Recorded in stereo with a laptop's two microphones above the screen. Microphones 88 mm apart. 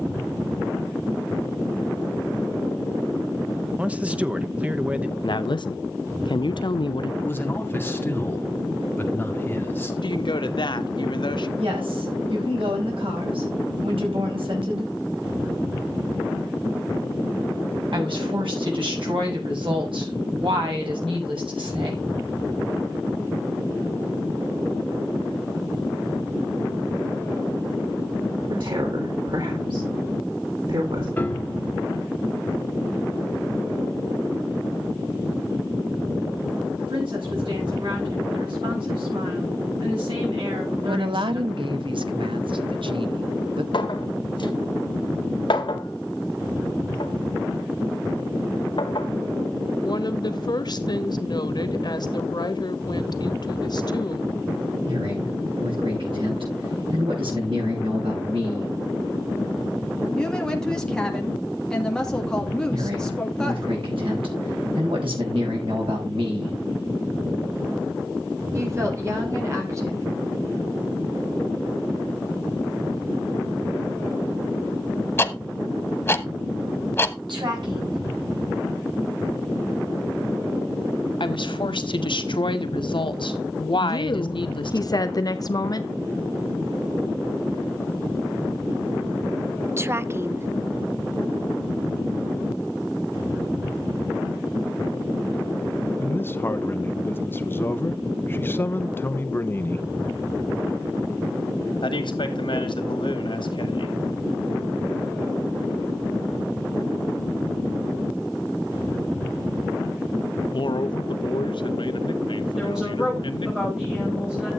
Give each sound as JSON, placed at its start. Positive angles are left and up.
{"t": 3.8, "sound": "a man speaking", "side_deg": -15, "distance_m": 0.9}
{"t": 5.2, "sound": "a woman speaking", "side_deg": 60, "distance_m": 0.6}
{"t": 7.2, "sound": "a man speaking", "side_deg": 25, "distance_m": 1.9}
{"t": 10.0, "sound": "a woman speaking", "side_deg": 60, "distance_m": 1.3}
{"t": 11.6, "sound": "a woman speaking", "side_deg": -80, "distance_m": 5.0}
{"t": 17.9, "sound": "a woman speaking", "side_deg": -70, "distance_m": 7.0}
{"t": 28.5, "sound": "a woman speaking", "side_deg": -65, "distance_m": 3.5}
{"t": 31.2, "sound": "a piano", "side_deg": 20, "distance_m": 1.4}
{"t": 36.8, "sound": "a woman speaking", "side_deg": -75, "distance_m": 9.0}
{"t": 40.9, "sound": "a woman speaking", "side_deg": -70, "distance_m": 1.1}
{"t": 43.7, "sound": "a clink", "side_deg": 65, "distance_m": 2.0}
{"t": 49.8, "sound": "a woman speaking", "side_deg": 55, "distance_m": 1.7}
{"t": 54.9, "sound": "a man speaking", "side_deg": -80, "distance_m": 9.5}
{"t": 60.1, "sound": "a woman speaking", "side_deg": 10, "distance_m": 1.9}
{"t": 62.7, "sound": "a man speaking", "side_deg": -80, "distance_m": 7.0}
{"t": 68.5, "sound": "a woman speaking", "side_deg": -35, "distance_m": 4.0}
{"t": 75.2, "sound": "ticking", "side_deg": 25, "distance_m": 1.4}
{"t": 77.3, "sound": "a woman speaking", "side_deg": -60, "distance_m": 5.0}
{"t": 81.2, "sound": "a woman speaking", "side_deg": 65, "distance_m": 1.7}
{"t": 83.8, "sound": "a woman speaking", "side_deg": 45, "distance_m": 0.8}
{"t": 89.8, "sound": "a woman speaking", "side_deg": -30, "distance_m": 0.6}
{"t": 96.0, "sound": "a man speaking", "side_deg": 25, "distance_m": 0.9}
{"t": 101.8, "sound": "a man speaking", "side_deg": 65, "distance_m": 2.0}
{"t": 110.5, "sound": "a man speaking", "side_deg": 65, "distance_m": 0.9}
{"t": 112.6, "sound": "a woman speaking", "side_deg": -5, "distance_m": 5.0}